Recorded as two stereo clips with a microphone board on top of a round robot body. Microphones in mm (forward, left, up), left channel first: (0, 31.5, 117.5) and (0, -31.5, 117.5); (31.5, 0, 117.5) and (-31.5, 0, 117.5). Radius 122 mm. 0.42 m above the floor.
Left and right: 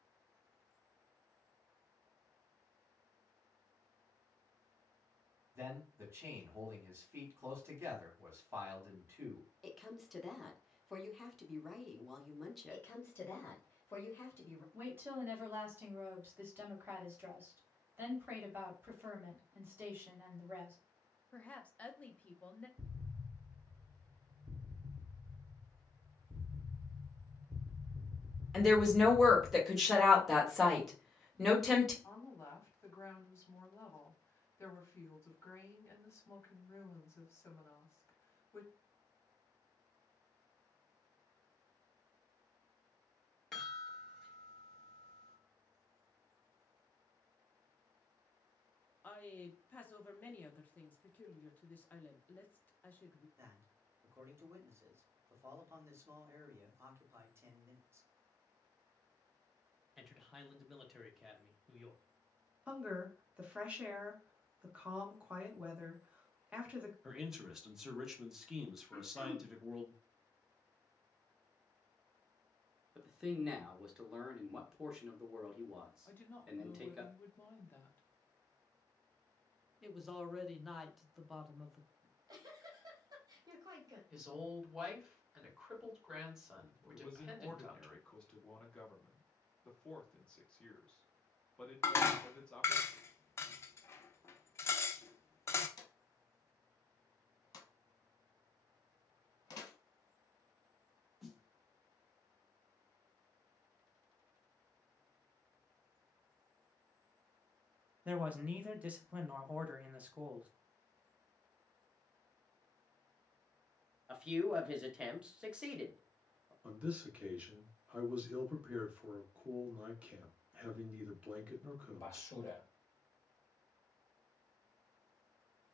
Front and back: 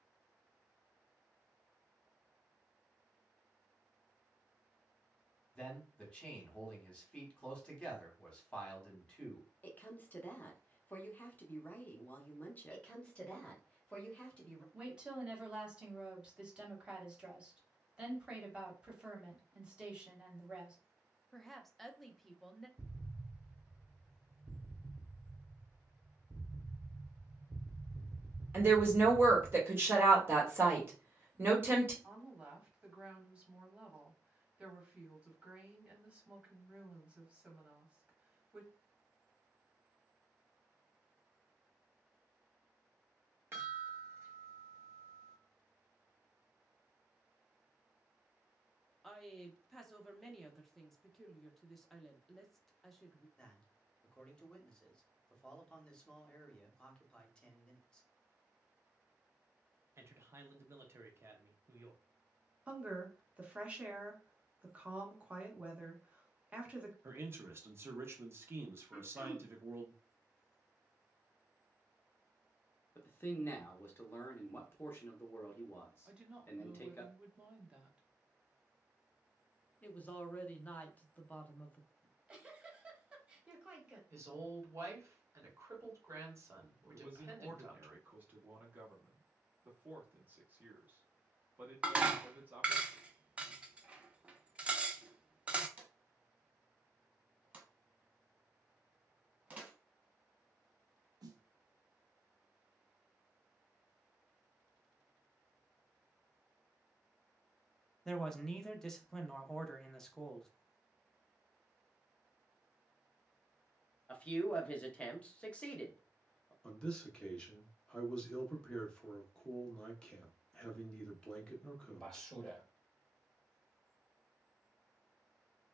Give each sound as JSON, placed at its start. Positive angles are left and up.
{"t": 5.5, "sound": "a man speaking", "azimuth_deg": -65, "distance_m": 1.2}
{"t": 9.6, "sound": "a woman speaking", "azimuth_deg": 0, "distance_m": 0.9}
{"t": 12.7, "sound": "a woman speaking", "azimuth_deg": 65, "distance_m": 1.1}
{"t": 14.7, "sound": "a woman speaking", "azimuth_deg": -115, "distance_m": 1.3}
{"t": 21.3, "sound": "a woman speaking", "azimuth_deg": 80, "distance_m": 0.7}
{"t": 22.8, "sound": "an explosion", "azimuth_deg": -100, "distance_m": 0.7}
{"t": 28.5, "sound": "a woman speaking", "azimuth_deg": -175, "distance_m": 1.5}
{"t": 32.0, "sound": "a woman speaking", "azimuth_deg": 115, "distance_m": 1.6}
{"t": 43.5, "sound": "a chime", "azimuth_deg": 170, "distance_m": 1.5}
{"t": 49.0, "sound": "a woman speaking", "azimuth_deg": 80, "distance_m": 0.9}
{"t": 53.4, "sound": "a man speaking", "azimuth_deg": -70, "distance_m": 1.0}
{"t": 60.0, "sound": "a man speaking", "azimuth_deg": -175, "distance_m": 0.9}
{"t": 62.7, "sound": "a woman speaking", "azimuth_deg": -135, "distance_m": 1.1}
{"t": 67.0, "sound": "a man speaking", "azimuth_deg": -170, "distance_m": 0.9}
{"t": 68.9, "sound": "throat clearing", "azimuth_deg": 100, "distance_m": 1.3}
{"t": 73.0, "sound": "a man speaking", "azimuth_deg": -10, "distance_m": 0.8}
{"t": 76.0, "sound": "a woman speaking", "azimuth_deg": 120, "distance_m": 1.1}
{"t": 79.8, "sound": "a man speaking", "azimuth_deg": -5, "distance_m": 0.7}
{"t": 82.0, "sound": "a giggle", "azimuth_deg": -105, "distance_m": 0.9}
{"t": 84.1, "sound": "a woman speaking", "azimuth_deg": -170, "distance_m": 1.5}
{"t": 86.9, "sound": "a man speaking", "azimuth_deg": 150, "distance_m": 1.2}
{"t": 91.8, "sound": "dishes clattering", "azimuth_deg": 115, "distance_m": 0.6}
{"t": 95.8, "sound": "a drawer", "azimuth_deg": 110, "distance_m": 1.3}
{"t": 101.2, "sound": "a snare drum", "azimuth_deg": 180, "distance_m": 0.6}
{"t": 108.0, "sound": "a man speaking", "azimuth_deg": -70, "distance_m": 0.8}
{"t": 114.1, "sound": "a man speaking", "azimuth_deg": -40, "distance_m": 0.8}
{"t": 116.6, "sound": "a man speaking", "azimuth_deg": -55, "distance_m": 0.8}
{"t": 121.9, "sound": "a man speaking", "azimuth_deg": 85, "distance_m": 1.1}